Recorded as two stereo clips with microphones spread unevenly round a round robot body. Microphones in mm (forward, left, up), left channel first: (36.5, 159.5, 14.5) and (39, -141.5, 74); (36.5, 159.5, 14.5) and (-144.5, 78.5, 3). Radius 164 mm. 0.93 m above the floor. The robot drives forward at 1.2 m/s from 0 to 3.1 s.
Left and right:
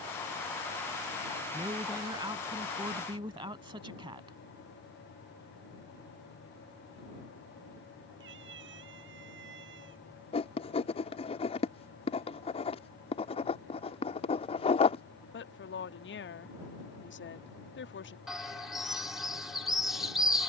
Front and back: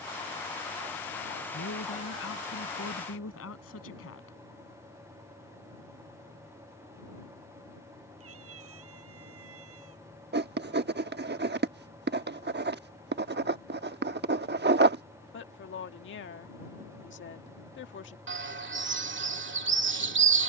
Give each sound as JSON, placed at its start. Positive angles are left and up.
{"t": 1.5, "sound": "a woman speaking", "azimuth_deg": -10}
{"t": 8.2, "sound": "a cat meowing", "azimuth_deg": -145}
{"t": 10.3, "sound": "writing", "azimuth_deg": 165}
{"t": 15.3, "sound": "a woman speaking", "azimuth_deg": 45}
{"t": 18.3, "sound": "a bird", "azimuth_deg": 180}